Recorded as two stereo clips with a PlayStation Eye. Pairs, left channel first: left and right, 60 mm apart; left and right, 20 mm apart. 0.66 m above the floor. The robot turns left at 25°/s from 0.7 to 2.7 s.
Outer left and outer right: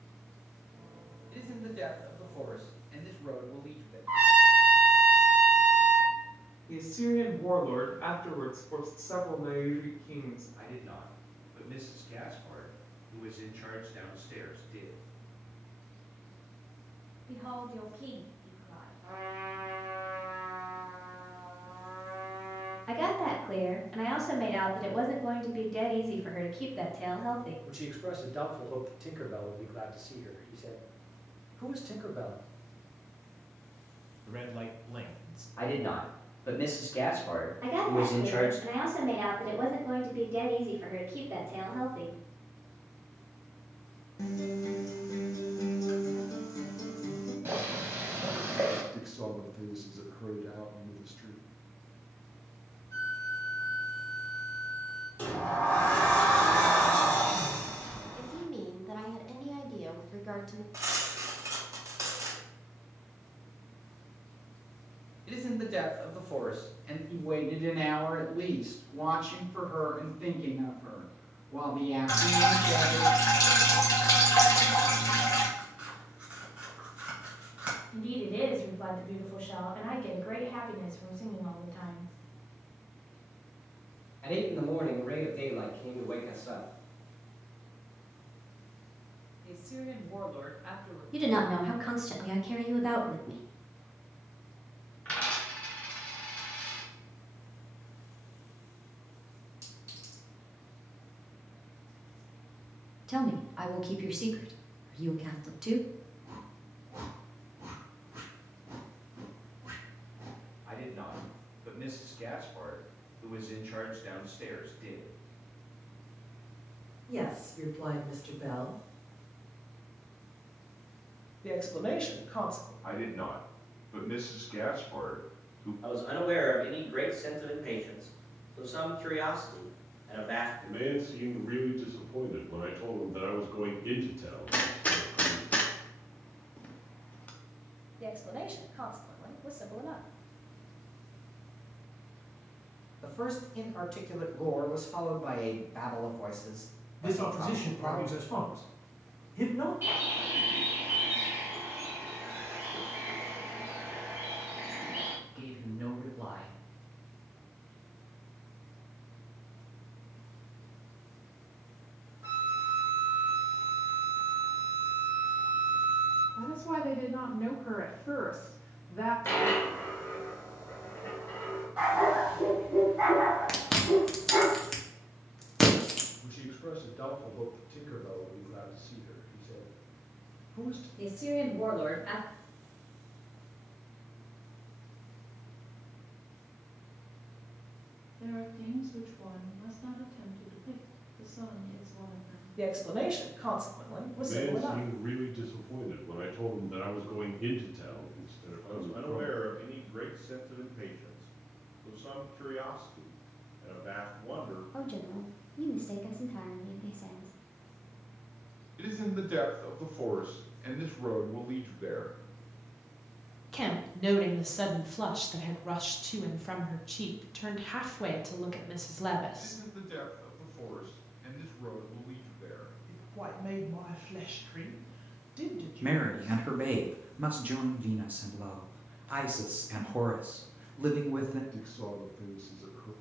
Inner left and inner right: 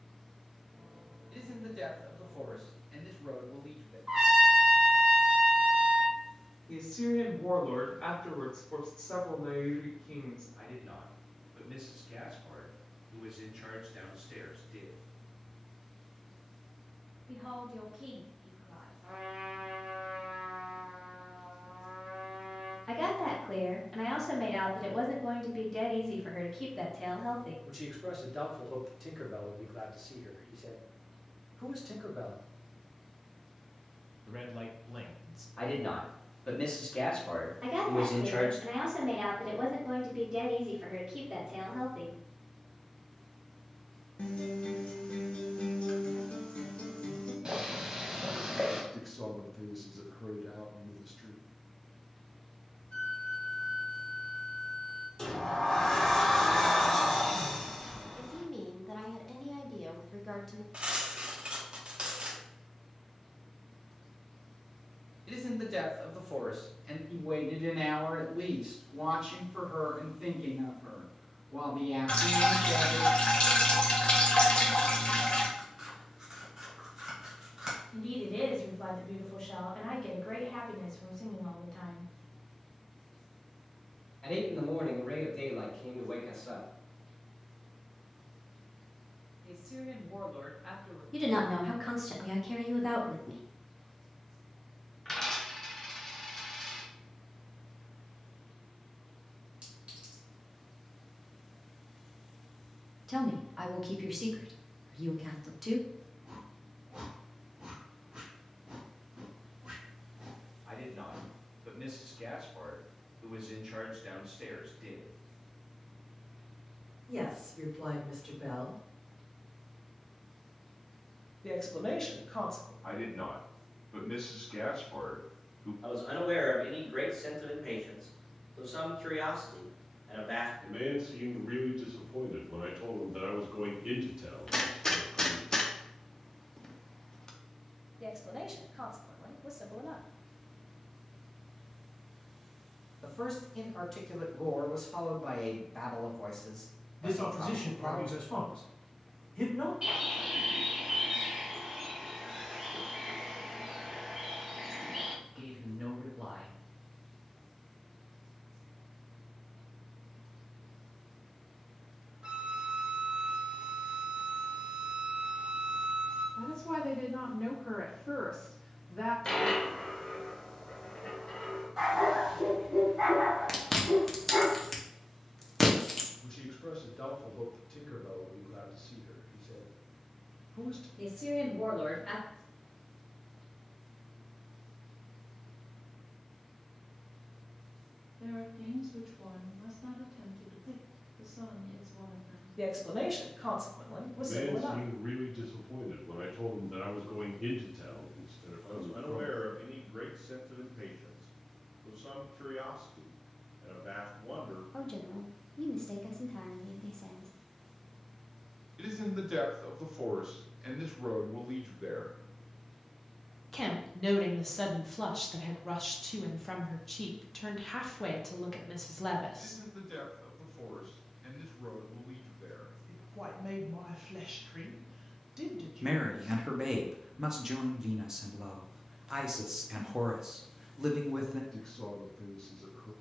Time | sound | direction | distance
1.3 | a man speaking | 25° right (ahead or behind) | 1.1 m
4.1 | a trumpet | 35° right (ahead or behind) | 1.2 m
6.7 | a woman speaking | 35° left (ahead or behind) | 1.7 m
10.6 | a man speaking | 35° right (ahead or behind) | 2.0 m
17.3 | a woman speaking | 35° right (ahead or behind) | 0.9 m
19.0 | a trumpet | 65° right (ahead or behind) | 0.8 m
22.9 | a woman speaking | centre (ahead or behind) | 0.9 m
27.6 | a man speaking | 5° right (ahead or behind) | 0.9 m
34.3 | a man speaking | 15° right (ahead or behind) | 0.6 m
35.6 | a man speaking | 45° left (ahead or behind) | 0.8 m
37.6 | a woman speaking | 50° right (ahead or behind) | 1.6 m
44.2 | a guitar | 75° left (ahead or behind) | 0.6 m
47.5 | boiling | 40° right (ahead or behind) | 0.7 m
48.9 | a man speaking | 5° right (ahead or behind) | 0.7 m
52.9 | a flute | 65° left (ahead or behind) | 1.3 m
55.2 | a sliding door | 25° left (ahead or behind) | 1.0 m
58.2 | a woman speaking | 5° left (ahead or behind) | 0.6 m
60.7 | cutlery clinking | 60° right (ahead or behind) | 0.5 m
65.3 | a man speaking | 15° right (ahead or behind) | 0.6 m
67.1 | a woman speaking | 15° right (ahead or behind) | 1.5 m
72.1 | dripping | 65° left (ahead or behind) | 0.6 m
75.6 | scissors | 25° right (ahead or behind) | 1.4 m
77.9 | a woman speaking | 20° left (ahead or behind) | 1.2 m
84.2 | a man speaking | 30° left (ahead or behind) | 1.8 m
89.4 | a woman speaking | 15° right (ahead or behind) | 0.7 m
91.1 | a woman speaking | 5° right (ahead or behind) | 0.7 m
95.0 | a dropped coin | 20° left (ahead or behind) | 1.8 m
99.6 | a clink | 60° right (ahead or behind) | 1.9 m
103.1 | a woman speaking | 10° right (ahead or behind) | 0.7 m
106.2 | a whoosh | 55° right (ahead or behind) | 1.3 m
110.7 | a man speaking | 35° right (ahead or behind) | 1.4 m
117.1 | a woman speaking | 10° right (ahead or behind) | 1.4 m
121.4 | a woman speaking | 15° left (ahead or behind) | 0.7 m
122.8 | a man speaking | 20° left (ahead or behind) | 1.1 m
125.8 | a man speaking | 10° left (ahead or behind) | 1.7 m
130.6 | a man speaking | 55° right (ahead or behind) | 1.8 m
134.5 | a gunshot | 25° left (ahead or behind) | 0.5 m
138.0 | a woman speaking | 25° right (ahead or behind) | 0.6 m
143.0 | a man speaking | 10° left (ahead or behind) | 0.9 m
147.0 | a man speaking | 55° left (ahead or behind) | 1.5 m
149.8 | a bird | 50° right (ahead or behind) | 1.7 m
155.2 | a man speaking | 15° right (ahead or behind) | 0.9 m
162.2 | a flute | 45° right (ahead or behind) | 0.7 m
166.4 | a woman speaking | 30° left (ahead or behind) | 1.2 m
169.2 | a dropped coin | 40° left (ahead or behind) | 1.3 m
171.8 | a dog barking | 20° right (ahead or behind) | 1.1 m
173.5 | chewing | 5° left (ahead or behind) | 0.6 m
176.2 | a man speaking | 25° left (ahead or behind) | 0.9 m
181.0 | a woman speaking | 5° right (ahead or behind) | 1.3 m
188.2 | a woman speaking | 15° right (ahead or behind) | 0.9 m
192.6 | a woman speaking | 15° right (ahead or behind) | 0.8 m
194.2 | a man speaking | 10° right (ahead or behind) | 0.9 m
198.6 | a man speaking | 20° right (ahead or behind) | 0.6 m
204.7 | a woman speaking | 25° left (ahead or behind) | 0.6 m
208.8 | a man speaking | 25° right (ahead or behind) | 0.7 m
213.5 | a woman speaking | 5° left (ahead or behind) | 0.6 m
219.4 | a man speaking | 5° left (ahead or behind) | 0.9 m
222.9 | a woman speaking | 25° right (ahead or behind) | 0.8 m
225.8 | a man speaking | 30° right (ahead or behind) | 0.5 m
231.5 | a man speaking | 20° left (ahead or behind) | 1.0 m